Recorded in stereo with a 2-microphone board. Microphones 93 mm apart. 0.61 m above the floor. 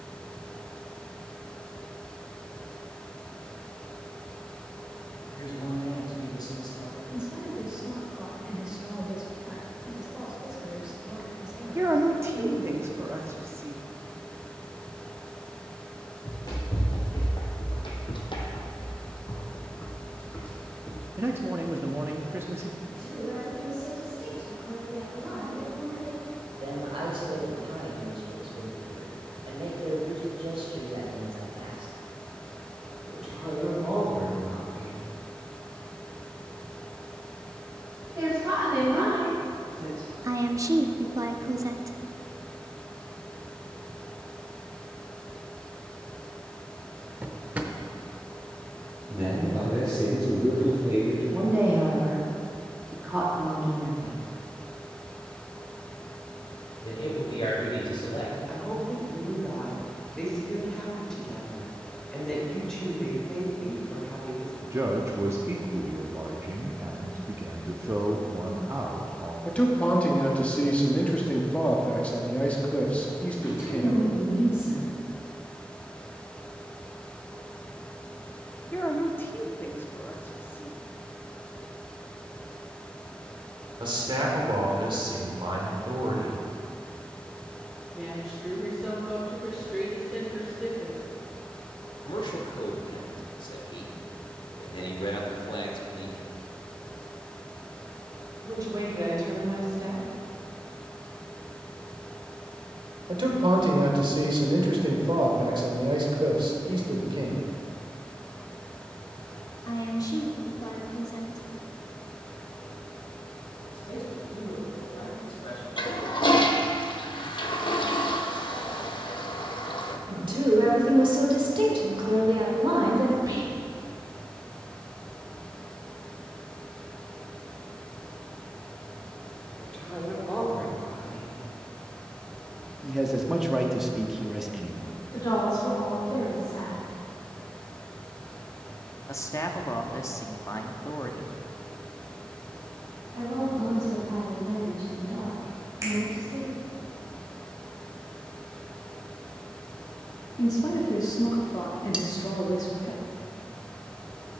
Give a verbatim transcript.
Here's one more to dismiss topics. Incredibly smart clock can destroy this plaque because false whispers work as evidence. Here are more teeny things for us to see. The next morning was the morning of Christmas Eve. Two are so distinct because they are not yet. Then isolate the party principles and make their rigid gestures evidence at last. Which are your moral copy. There's cotton in mine. I am she, replied Cosette. Men of their sins were willful favored. One day, however, he caught them looking at me. Then it will be our duty to select. I hope that you and I may see them happy together, and that you too may thank me for having... The judge was equally obliging and began to throw one out. I took Pontiac to see some interesting thaw effects on the ice cliffs east of camp. Here are no teeny things for us to see. A staff of office signifying authority. Manage to yourself up to restraints and for stiffness. Commercial code, Captain, said he. And then he read out the flags beneath it. Which way did I turn my staff? I took Pontiac to see some interesting thaw effects on the ice cliffs east of the camp. I am she, replied Cosette. His face was beautiful, but expressionless. Too, everything was so distinct and clearly outlined that... He has as much right to speak here as anyone. The dolls were all very sad. A staff of office signifying authority. I won't want to have a letter to the dog. I want to see. In spite of their smart clock and astrologist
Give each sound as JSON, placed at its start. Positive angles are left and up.
{"t": 5.4, "sound": "a man speaking", "side_deg": 50, "distance_m": 3.5}
{"t": 7.1, "sound": "a woman speaking", "side_deg": -10, "distance_m": 2.5}
{"t": 11.8, "sound": "a woman speaking", "side_deg": -30, "distance_m": 0.9}
{"t": 16.2, "sound": "running footsteps", "side_deg": 45, "distance_m": 3.0}
{"t": 21.2, "sound": "a man speaking", "side_deg": -25, "distance_m": 0.6}
{"t": 22.8, "sound": "a woman speaking", "side_deg": -5, "distance_m": 3.0}
{"t": 26.6, "sound": "a man speaking", "side_deg": -75, "distance_m": 2.5}
{"t": 33.1, "sound": "a man speaking", "side_deg": -5, "distance_m": 2.5}
{"t": 38.1, "sound": "a woman speaking", "side_deg": -35, "distance_m": 3.5}
{"t": 40.2, "sound": "a woman speaking", "side_deg": -35, "distance_m": 0.6}
{"t": 47.2, "sound": "a drawer", "side_deg": -20, "distance_m": 0.7}
{"t": 49.1, "sound": "a man speaking", "side_deg": -40, "distance_m": 3.5}
{"t": 51.3, "sound": "a woman speaking", "side_deg": -20, "distance_m": 1.2}
{"t": 56.8, "sound": "a man speaking", "side_deg": 65, "distance_m": 3.0}
{"t": 58.5, "sound": "a woman speaking", "side_deg": 5, "distance_m": 3.0}
{"t": 64.6, "sound": "a man speaking", "side_deg": -30, "distance_m": 0.7}
{"t": 69.5, "sound": "a man speaking", "side_deg": 15, "distance_m": 1.1}
{"t": 73.4, "sound": "a woman speaking", "side_deg": 20, "distance_m": 4.0}
{"t": 78.7, "sound": "a woman speaking", "side_deg": 25, "distance_m": 0.9}
{"t": 83.8, "sound": "a man speaking", "side_deg": -60, "distance_m": 1.9}
{"t": 88.0, "sound": "a woman speaking", "side_deg": 0, "distance_m": 1.3}
{"t": 92.0, "sound": "a man speaking", "side_deg": 60, "distance_m": 1.4}
{"t": 98.4, "sound": "a woman speaking", "side_deg": -45, "distance_m": 2.5}
{"t": 103.1, "sound": "a man speaking", "side_deg": -60, "distance_m": 1.6}
{"t": 109.7, "sound": "a woman speaking", "side_deg": 45, "distance_m": 1.4}
{"t": 113.7, "sound": "a man speaking", "side_deg": 75, "distance_m": 3.5}
{"t": 115.8, "sound": "a toilet flushing", "side_deg": 60, "distance_m": 0.6}
{"t": 120.1, "sound": "a woman speaking", "side_deg": -65, "distance_m": 1.9}
{"t": 123.3, "sound": "whispering", "side_deg": -45, "distance_m": 2.5}
{"t": 129.6, "sound": "a man speaking", "side_deg": 10, "distance_m": 2.0}
{"t": 132.8, "sound": "a man speaking", "side_deg": -5, "distance_m": 0.8}
{"t": 135.1, "sound": "a woman speaking", "side_deg": 45, "distance_m": 1.9}
{"t": 139.1, "sound": "a man speaking", "side_deg": 35, "distance_m": 0.7}
{"t": 143.1, "sound": "a woman speaking", "side_deg": -50, "distance_m": 3.5}
{"t": 145.8, "sound": "a finger snap", "side_deg": -35, "distance_m": 3.0}
{"t": 150.4, "sound": "a woman speaking", "side_deg": 40, "distance_m": 1.0}
{"t": 151.9, "sound": "cutlery clinking", "side_deg": -10, "distance_m": 0.7}